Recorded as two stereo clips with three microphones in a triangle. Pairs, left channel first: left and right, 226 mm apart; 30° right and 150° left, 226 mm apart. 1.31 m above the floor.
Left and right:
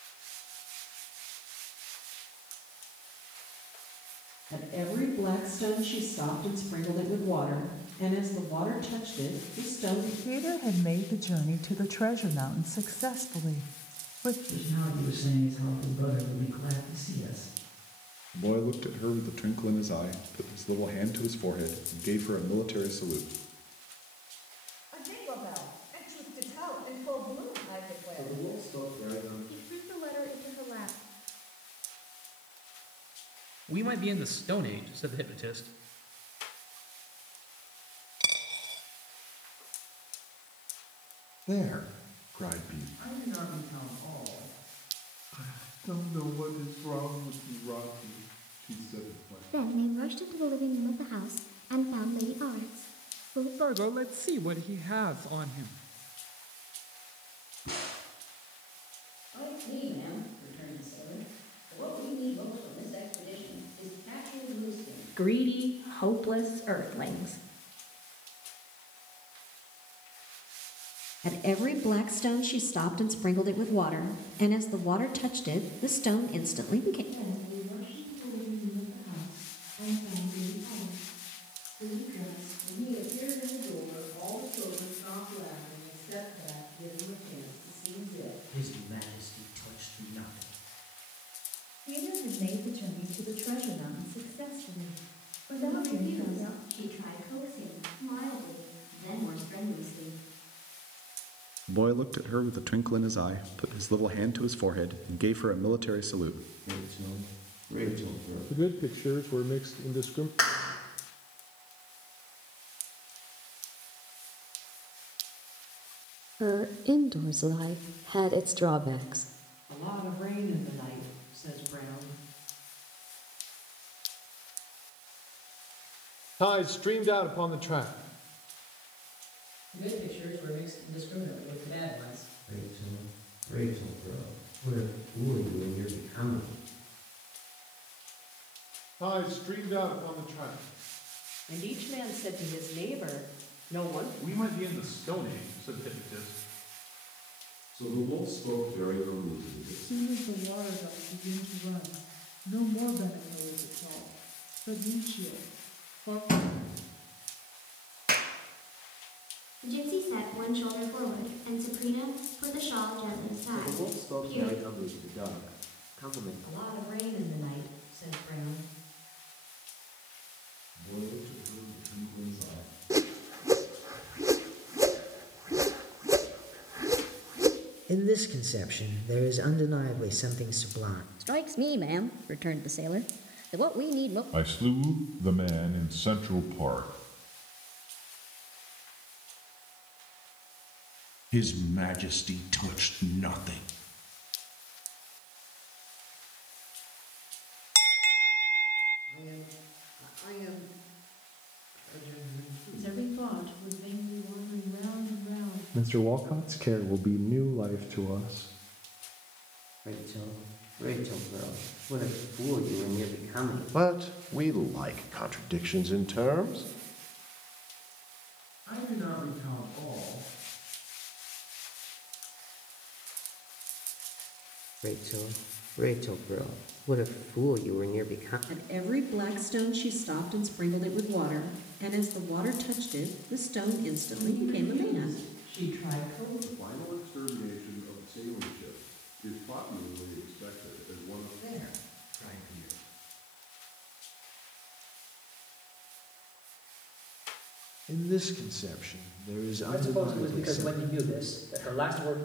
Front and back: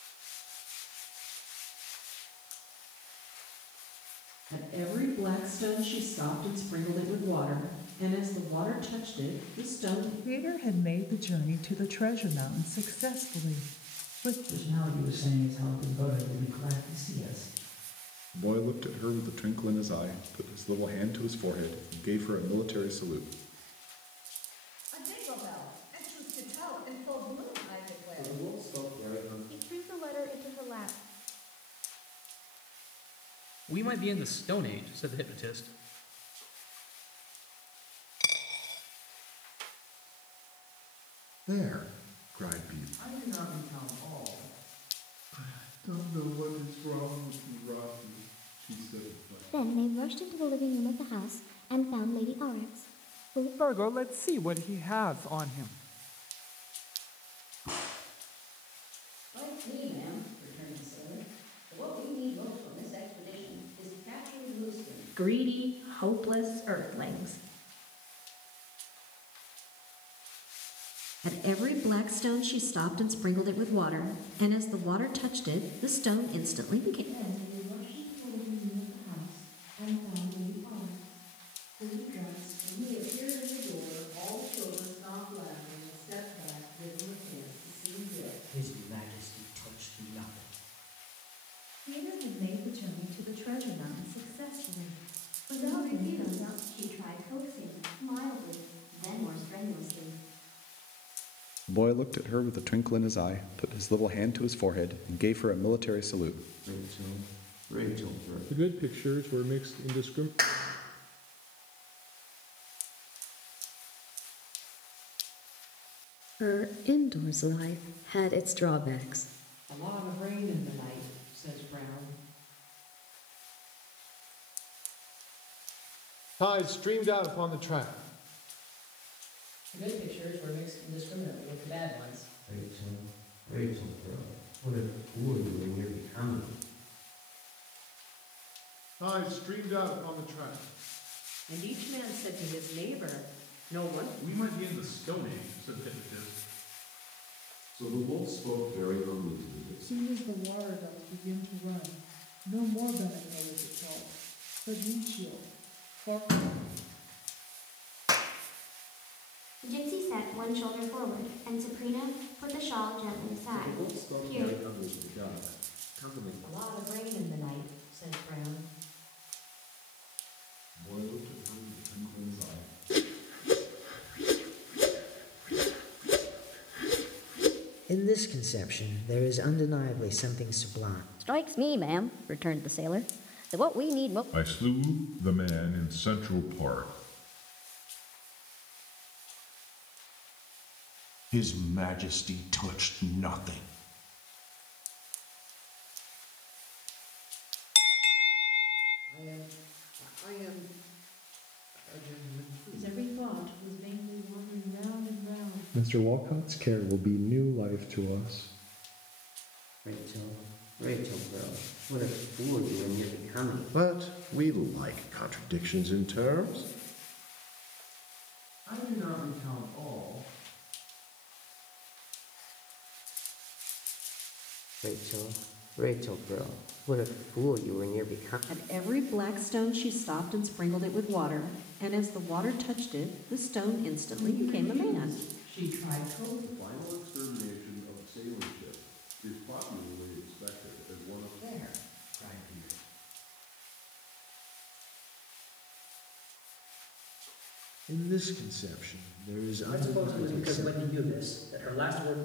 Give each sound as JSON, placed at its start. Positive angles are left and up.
{"t": 4.5, "sound": "a woman speaking", "azimuth_deg": 135, "distance_m": 3.0}
{"t": 10.2, "sound": "a woman speaking", "azimuth_deg": 15, "distance_m": 0.9}
{"t": 14.5, "sound": "a man speaking", "azimuth_deg": 75, "distance_m": 10.0}
{"t": 18.3, "sound": "a man speaking", "azimuth_deg": 130, "distance_m": 1.3}
{"t": 24.9, "sound": "a woman speaking", "azimuth_deg": 165, "distance_m": 4.5}
{"t": 28.1, "sound": "a man speaking", "azimuth_deg": 100, "distance_m": 3.5}
{"t": 29.5, "sound": "a woman speaking", "azimuth_deg": 55, "distance_m": 1.4}
{"t": 33.7, "sound": "a man speaking", "azimuth_deg": -60, "distance_m": 1.1}
{"t": 38.2, "sound": "a dropped coin", "azimuth_deg": -65, "distance_m": 0.6}
{"t": 41.5, "sound": "a man speaking", "azimuth_deg": 150, "distance_m": 1.4}
{"t": 43.0, "sound": "a man speaking", "azimuth_deg": 110, "distance_m": 8.0}
{"t": 45.3, "sound": "a man speaking", "azimuth_deg": 170, "distance_m": 1.7}
{"t": 49.5, "sound": "a woman speaking", "azimuth_deg": -95, "distance_m": 0.9}
{"t": 53.6, "sound": "a man speaking", "azimuth_deg": -110, "distance_m": 0.5}
{"t": 57.6, "sound": "a crack", "azimuth_deg": 65, "distance_m": 3.0}
{"t": 59.2, "sound": "a woman speaking", "azimuth_deg": 110, "distance_m": 6.0}
{"t": 65.2, "sound": "a woman speaking", "azimuth_deg": 130, "distance_m": 1.8}
{"t": 71.2, "sound": "a woman speaking", "azimuth_deg": 140, "distance_m": 1.1}
{"t": 77.1, "sound": "a woman speaking", "azimuth_deg": 100, "distance_m": 6.0}
{"t": 82.6, "sound": "a woman speaking", "azimuth_deg": 95, "distance_m": 8.0}
{"t": 88.5, "sound": "a man speaking", "azimuth_deg": 90, "distance_m": 5.0}
{"t": 91.9, "sound": "a woman speaking", "azimuth_deg": 145, "distance_m": 4.5}
{"t": 95.5, "sound": "a woman speaking", "azimuth_deg": 100, "distance_m": 9.0}
{"t": 101.7, "sound": "a man speaking", "azimuth_deg": -80, "distance_m": 0.6}
{"t": 106.7, "sound": "a woman speaking", "azimuth_deg": -145, "distance_m": 3.5}
{"t": 108.5, "sound": "a man speaking", "azimuth_deg": 160, "distance_m": 0.5}
{"t": 110.4, "sound": "a clap", "azimuth_deg": 105, "distance_m": 1.5}
{"t": 116.4, "sound": "a woman speaking", "azimuth_deg": -25, "distance_m": 0.7}
{"t": 119.7, "sound": "a woman speaking", "azimuth_deg": 105, "distance_m": 4.0}
{"t": 126.4, "sound": "a man speaking", "azimuth_deg": 30, "distance_m": 0.9}
{"t": 129.7, "sound": "a man speaking", "azimuth_deg": 85, "distance_m": 7.5}
{"t": 132.5, "sound": "a woman speaking", "azimuth_deg": 105, "distance_m": 9.5}
{"t": 139.0, "sound": "a man speaking", "azimuth_deg": 155, "distance_m": 2.5}
{"t": 141.5, "sound": "a woman speaking", "azimuth_deg": 155, "distance_m": 3.0}
{"t": 144.2, "sound": "a man speaking", "azimuth_deg": 175, "distance_m": 3.0}
{"t": 147.7, "sound": "a man speaking", "azimuth_deg": 100, "distance_m": 9.5}
{"t": 149.8, "sound": "a woman speaking", "azimuth_deg": 110, "distance_m": 1.9}
{"t": 156.3, "sound": "a door slam", "azimuth_deg": 145, "distance_m": 1.3}
{"t": 158.1, "sound": "a clap", "azimuth_deg": -135, "distance_m": 0.9}
{"t": 159.6, "sound": "a woman speaking", "azimuth_deg": 75, "distance_m": 4.0}
{"t": 163.5, "sound": "a man speaking", "azimuth_deg": -175, "distance_m": 2.0}
{"t": 166.4, "sound": "a woman speaking", "azimuth_deg": 90, "distance_m": 6.0}
{"t": 170.8, "sound": "a man speaking", "azimuth_deg": 90, "distance_m": 9.0}
{"t": 172.9, "sound": "a whoosh", "azimuth_deg": -15, "distance_m": 0.6}
{"t": 177.9, "sound": "a man speaking", "azimuth_deg": -65, "distance_m": 1.0}
{"t": 181.2, "sound": "a woman speaking", "azimuth_deg": -125, "distance_m": 0.5}
{"t": 184.3, "sound": "a man speaking", "azimuth_deg": -25, "distance_m": 0.8}
{"t": 191.3, "sound": "a man speaking", "azimuth_deg": 45, "distance_m": 1.3}
{"t": 197.8, "sound": "a bell", "azimuth_deg": 15, "distance_m": 1.1}
{"t": 199.1, "sound": "a man speaking", "azimuth_deg": 70, "distance_m": 5.0}
{"t": 202.7, "sound": "a woman speaking", "azimuth_deg": 110, "distance_m": 3.0}
{"t": 205.7, "sound": "a man speaking", "azimuth_deg": -165, "distance_m": 0.7}
{"t": 209.8, "sound": "a woman speaking", "azimuth_deg": -170, "distance_m": 2.5}
{"t": 213.7, "sound": "a man speaking", "azimuth_deg": -175, "distance_m": 1.1}
{"t": 218.7, "sound": "a man speaking", "azimuth_deg": 80, "distance_m": 8.5}
{"t": 224.8, "sound": "a woman speaking", "azimuth_deg": 45, "distance_m": 0.9}
{"t": 228.5, "sound": "a woman speaking", "azimuth_deg": -125, "distance_m": 2.0}
{"t": 234.1, "sound": "a woman speaking", "azimuth_deg": 120, "distance_m": 7.0}
{"t": 236.4, "sound": "a man speaking", "azimuth_deg": 120, "distance_m": 2.5}
{"t": 241.4, "sound": "a man speaking", "azimuth_deg": 100, "distance_m": 5.0}
{"t": 247.9, "sound": "a man speaking", "azimuth_deg": 180, "distance_m": 1.6}
{"t": 249.7, "sound": "a man speaking", "azimuth_deg": 175, "distance_m": 4.5}